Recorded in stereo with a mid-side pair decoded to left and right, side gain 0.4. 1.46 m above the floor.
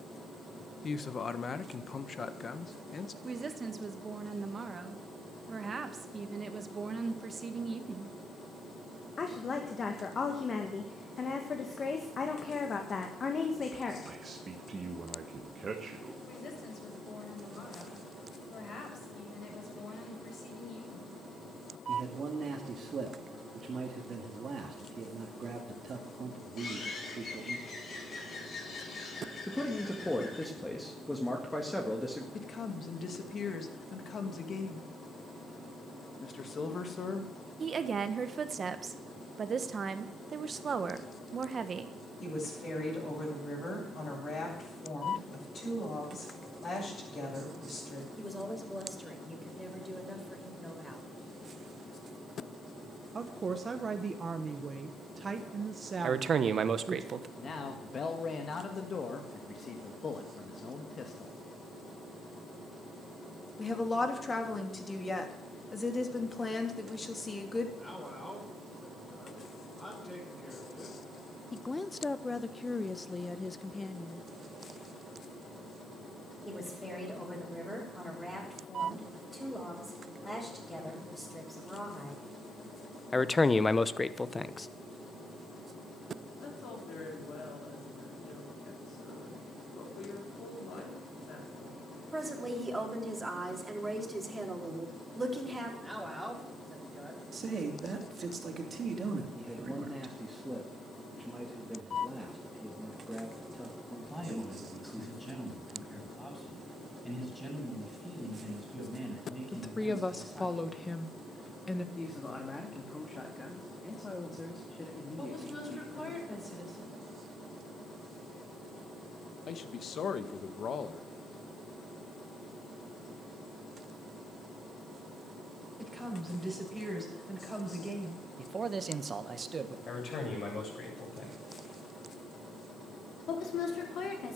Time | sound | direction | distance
0.8 | a man speaking | 45° left | 1.3 m
3.2 | a woman speaking | 40° right | 2.0 m
9.2 | a woman speaking | 45° left | 1.8 m
14.1 | a man speaking | 40° right | 1.4 m
16.2 | a woman speaking | 60° left | 7.5 m
21.9 | a man speaking | 50° right | 2 m
26.6 | a bird | 50° left | 5.5 m
29.5 | a man speaking | 10° left | 1.9 m
32.3 | a woman speaking | 50° left | 2.5 m
36.2 | a man speaking | 45° left | 2.5 m
37.6 | a woman speaking | 50° right | 1.4 m
42.2 | a woman speaking | 55° left | 7.5 m
48.2 | a woman speaking | 5° left | 5 m
53.1 | a woman speaking | 40° right | 1.2 m
56.0 | a man speaking | 55° right | 1.2 m
57.4 | a man speaking | 50° left | 1.7 m
63.6 | a woman speaking | 25° left | 3 m
67.8 | a man speaking | 15° left | 5 m
71.5 | a woman speaking | 20° left | 0.9 m
76.5 | a woman speaking | 10° left | 6 m
83.1 | a man speaking | 25° left | 0.8 m
86.4 | a woman speaking | 70° left | 4 m
92.1 | a woman speaking | 20° right | 4 m
95.8 | a man speaking | straight ahead | 5 m
97.3 | a man speaking | 50° right | 3 m
99.3 | a man speaking | straight ahead | 2.5 m
104.1 | a man speaking | 5° right | 7 m
109.5 | a woman speaking | 20° left | 1.7 m
112.0 | a man speaking | 30° left | 2 m
115.2 | a woman speaking | 30° left | 6 m
119.5 | a man speaking | 55° left | 1.4 m
125.8 | a woman speaking | straight ahead | 6 m
128.4 | a man speaking | 45° right | 1.5 m
129.9 | a man speaking | 55° left | 8 m
133.3 | a woman speaking | 65° left | 4.5 m